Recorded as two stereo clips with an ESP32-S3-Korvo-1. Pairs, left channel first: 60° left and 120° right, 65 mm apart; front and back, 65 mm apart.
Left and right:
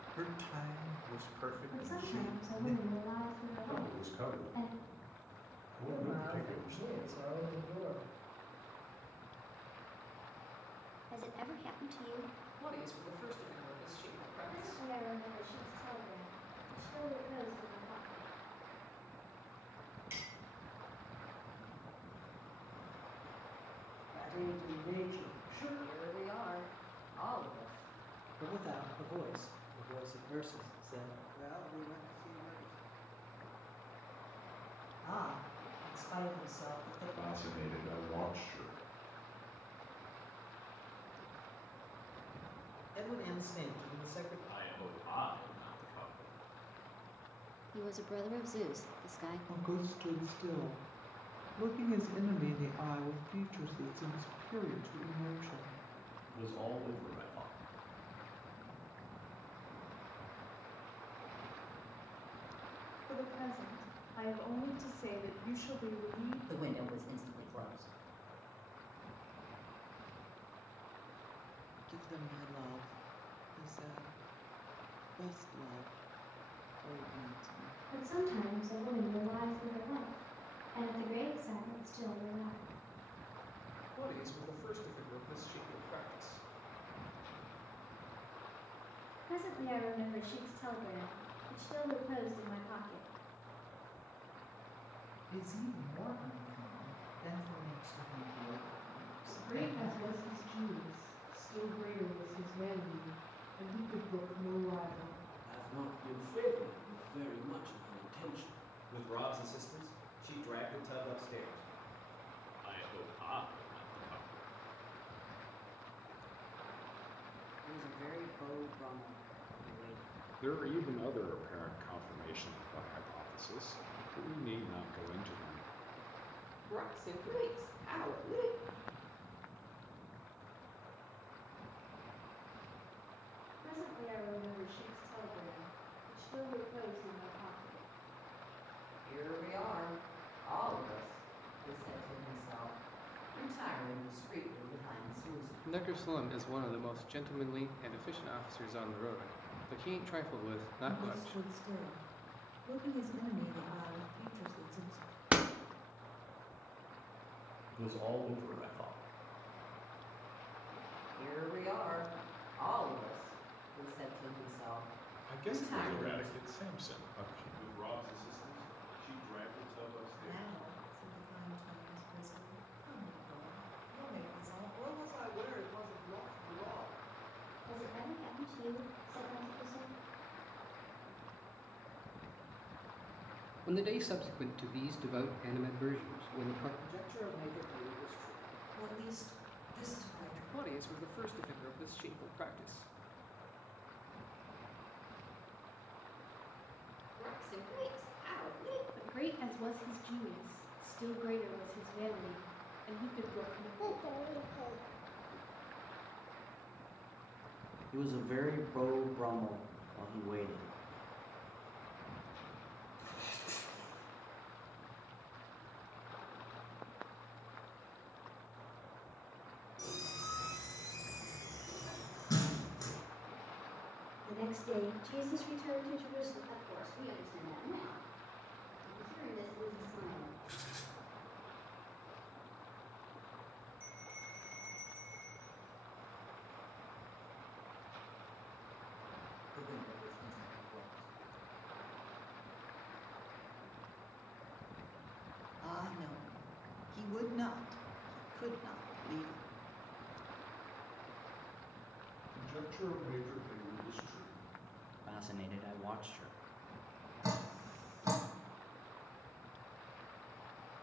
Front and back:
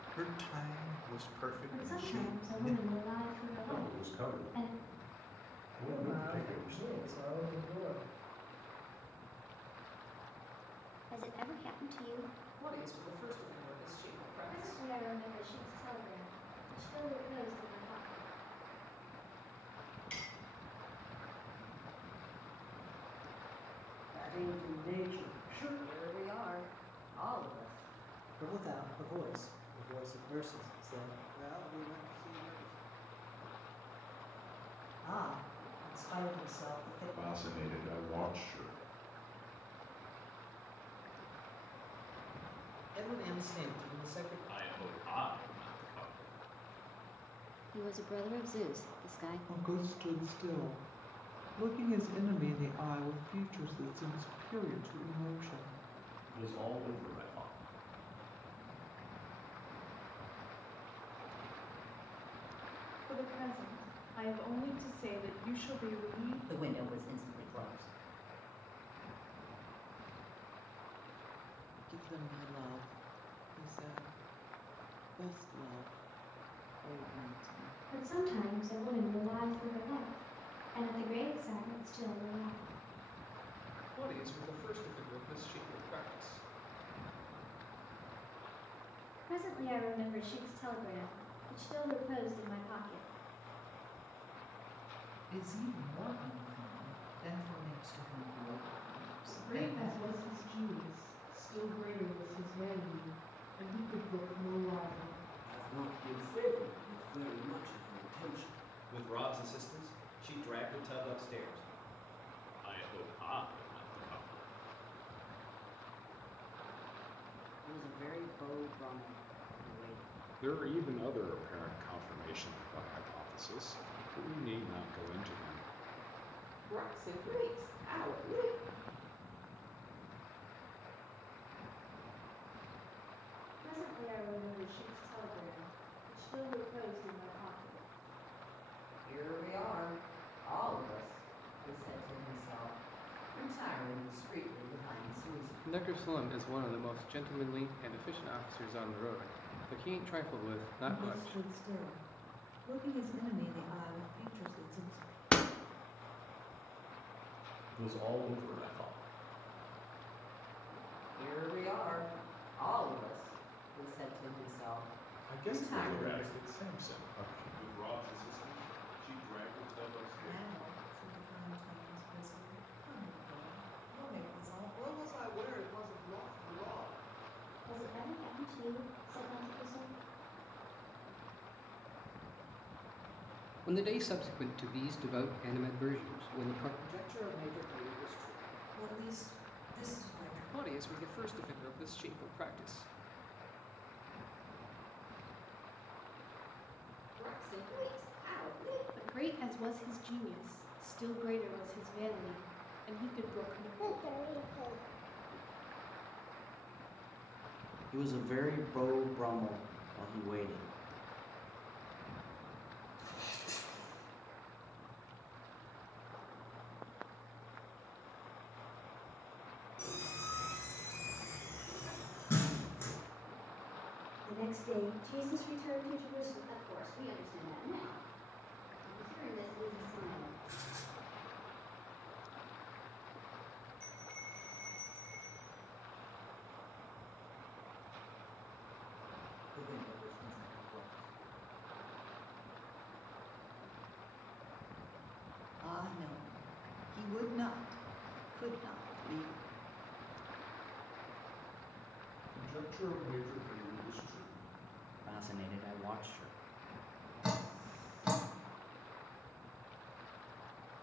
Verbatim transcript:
Her time was perfect But and she sometimes I wonder, will I forever? Trouble was coming. And I wouldn't look particularly strong. I opened the door. Has it ever happened to you? Claudius was the first to enter this shameful practice. Presently I remember Sheets' telegram, which still reposed in my pocket. That ain't in nature. Sure, here we are. All of us. From without, a voice, the voice of nurses, said, well, we went to see nurses. Ah, in spite of himself, the thick... Fascinated, I watched her. Edward M. Stanton, the secretary... I hope I'm not the culprit. He was a brother of Zeus, this guy. Uncle stood still, looking his enemy in the eye with features that seemed superior to emotion. It was all over, I thought. For the present, I have only to say that you shall be relieved. The window was instantly closed. Give them my love, he said. Best love, old Anthony. But sometimes a woman relies for her love, and at the grave silence still rely. Claudius was the first offender of this shameful practice. Presently I remember Sheets' telegram, which still reposed in my pocket. It is even more uncommon than for next to him local names. Great as was his genius, still greater was his vanity, and he could brook no rival. I have not been favored with very much of her attention. With Rob's assistance, she dragged the tub upstairs. I hope I'm not the culprit. It was a very Beau Brummel who waited. There are even other apparent confirmations of my hypothesis, but we need not go into them. Bricks and bricks, I'll admit. Presently I remember Sheets' telegram, which still reposed in my pocket. Here we are, all of us, he said to himself, retiring discreetly behind the sluice. Nectar Slim is one of the most gentlemanly and efficient officers on the road, but he ain't trifled with, not Uncle much. Stood still, looking his enemy in the eye with features that seemed superior. It was all over, I thought. Here we are, all of us, he said to himself. I guess it was Eradicate Sampson. With Rob's assistance, she dragged the tub upstairs. Now, said the kind tones briskly, come, Miguel, we'll make this all. Where was I where it wasn't lawfully law? Has it ever happened to you? Said Montecuso. On the day subsequent to these devout animadversions, when the conjecture of Major Hilliard was true. Well, at least, this is what I dream. Claudius was the first offender of this shameful practice. Bricks and bricks, I'll admit. But great as was his genius, still greater was his vanity, and he could brook no... He was a very Beau Brummel while he waited. The next day, Jesus returned to Jerusalem. Of course, we understand that now. On hearing this, Lizzie smiled. The window was instantly closed. Ah, no. He would not. He could not believe it. Conjecture of Major Hilliard was true. Fascinated, I watched her.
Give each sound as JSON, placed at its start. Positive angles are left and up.
{"t": 0.2, "sound": "a man speaking", "azimuth_deg": -85, "distance_m": 1.1}
{"t": 1.7, "sound": "a woman speaking", "azimuth_deg": 65, "distance_m": 3.5}
{"t": 3.7, "sound": "a man speaking", "azimuth_deg": -135, "distance_m": 3.0}
{"t": 5.8, "sound": "a man speaking", "azimuth_deg": -150, "distance_m": 3.0}
{"t": 11.1, "sound": "a woman speaking", "azimuth_deg": -55, "distance_m": 0.9}
{"t": 12.6, "sound": "a man speaking", "azimuth_deg": 155, "distance_m": 4.0}
{"t": 14.5, "sound": "a woman speaking", "azimuth_deg": -75, "distance_m": 4.0}
{"t": 20.1, "sound": "a clink", "azimuth_deg": -75, "distance_m": 3.0}
{"t": 24.1, "sound": "a woman speaking", "azimuth_deg": 60, "distance_m": 3.0}
{"t": 25.8, "sound": "a woman speaking", "azimuth_deg": 120, "distance_m": 3.0}
{"t": 28.4, "sound": "a man speaking", "azimuth_deg": -175, "distance_m": 1.2}
{"t": 31.4, "sound": "a man speaking", "azimuth_deg": 75, "distance_m": 1.1}
{"t": 35.0, "sound": "a man speaking", "azimuth_deg": 35, "distance_m": 2.0}
{"t": 37.2, "sound": "a man speaking", "azimuth_deg": 110, "distance_m": 3.5}
{"t": 43.0, "sound": "a man speaking", "azimuth_deg": 115, "distance_m": 1.8}
{"t": 44.5, "sound": "a man speaking", "azimuth_deg": 75, "distance_m": 4.0}
{"t": 47.7, "sound": "a woman speaking", "azimuth_deg": -25, "distance_m": 0.6}
{"t": 49.5, "sound": "a woman speaking", "azimuth_deg": -145, "distance_m": 1.0}
{"t": 56.3, "sound": "a man speaking", "azimuth_deg": 120, "distance_m": 2.5}
{"t": 63.1, "sound": "a woman speaking", "azimuth_deg": 55, "distance_m": 1.6}
{"t": 66.5, "sound": "a woman speaking", "azimuth_deg": -130, "distance_m": 2.5}
{"t": 71.9, "sound": "a woman speaking", "azimuth_deg": -175, "distance_m": 0.7}
{"t": 77.9, "sound": "a woman speaking", "azimuth_deg": -80, "distance_m": 5.0}
{"t": 84.0, "sound": "a man speaking", "azimuth_deg": 65, "distance_m": 1.9}
{"t": 89.3, "sound": "a woman speaking", "azimuth_deg": 55, "distance_m": 1.4}
{"t": 95.3, "sound": "a woman speaking", "azimuth_deg": 95, "distance_m": 4.0}
{"t": 99.2, "sound": "a woman speaking", "azimuth_deg": -55, "distance_m": 3.5}
{"t": 105.5, "sound": "a man speaking", "azimuth_deg": -50, "distance_m": 5.0}
{"t": 108.9, "sound": "a man speaking", "azimuth_deg": 75, "distance_m": 2.0}
{"t": 112.6, "sound": "a man speaking", "azimuth_deg": -70, "distance_m": 1.2}
{"t": 117.7, "sound": "a man speaking", "azimuth_deg": -50, "distance_m": 1.0}
{"t": 120.4, "sound": "a man speaking", "azimuth_deg": 105, "distance_m": 0.8}
{"t": 126.7, "sound": "a woman speaking", "azimuth_deg": 150, "distance_m": 1.1}
{"t": 133.6, "sound": "a woman speaking", "azimuth_deg": -160, "distance_m": 1.6}
{"t": 139.0, "sound": "a woman speaking", "azimuth_deg": -25, "distance_m": 4.0}
{"t": 145.7, "sound": "a man speaking", "azimuth_deg": -10, "distance_m": 0.7}
{"t": 150.9, "sound": "a woman speaking", "azimuth_deg": -130, "distance_m": 1.5}
{"t": 155.3, "sound": "a door slam", "azimuth_deg": -60, "distance_m": 0.7}
{"t": 157.7, "sound": "a man speaking", "azimuth_deg": -160, "distance_m": 1.9}
{"t": 161.2, "sound": "a woman speaking", "azimuth_deg": -60, "distance_m": 4.0}
{"t": 165.3, "sound": "a man speaking", "azimuth_deg": -30, "distance_m": 1.7}
{"t": 167.6, "sound": "a man speaking", "azimuth_deg": -55, "distance_m": 4.5}
{"t": 170.2, "sound": "a woman speaking", "azimuth_deg": -145, "distance_m": 2.5}
{"t": 174.8, "sound": "a woman speaking", "azimuth_deg": -75, "distance_m": 2.0}
{"t": 177.7, "sound": "a woman speaking", "azimuth_deg": -40, "distance_m": 2.5}
{"t": 183.7, "sound": "a man speaking", "azimuth_deg": -70, "distance_m": 0.8}
{"t": 186.8, "sound": "a man speaking", "azimuth_deg": 105, "distance_m": 0.9}
{"t": 188.8, "sound": "a woman speaking", "azimuth_deg": 155, "distance_m": 4.0}
{"t": 190.5, "sound": "a man speaking", "azimuth_deg": 55, "distance_m": 0.7}
{"t": 197.2, "sound": "a woman speaking", "azimuth_deg": 155, "distance_m": 4.0}
{"t": 199.0, "sound": "a woman speaking", "azimuth_deg": 55, "distance_m": 1.2}
{"t": 203.8, "sound": "a child speaking", "azimuth_deg": 50, "distance_m": 0.6}
{"t": 207.9, "sound": "a man speaking", "azimuth_deg": -80, "distance_m": 1.1}
{"t": 213.0, "sound": "a sneeze", "azimuth_deg": 15, "distance_m": 1.9}
{"t": 219.8, "sound": "a squeak", "azimuth_deg": 50, "distance_m": 1.5}
{"t": 224.2, "sound": "a woman speaking", "azimuth_deg": -45, "distance_m": 3.5}
{"t": 226.5, "sound": "a woman speaking", "azimuth_deg": -140, "distance_m": 1.9}
{"t": 230.4, "sound": "writing", "azimuth_deg": 145, "distance_m": 2.0}
{"t": 233.8, "sound": "a bell", "azimuth_deg": -70, "distance_m": 2.0}
{"t": 239.6, "sound": "a woman speaking", "azimuth_deg": -130, "distance_m": 2.5}
{"t": 245.6, "sound": "a woman speaking", "azimuth_deg": 135, "distance_m": 1.0}
{"t": 252.4, "sound": "a man speaking", "azimuth_deg": -50, "distance_m": 3.5}
{"t": 255.1, "sound": "a man speaking", "azimuth_deg": -175, "distance_m": 0.8}
{"t": 257.2, "sound": "dripping", "azimuth_deg": -105, "distance_m": 3.0}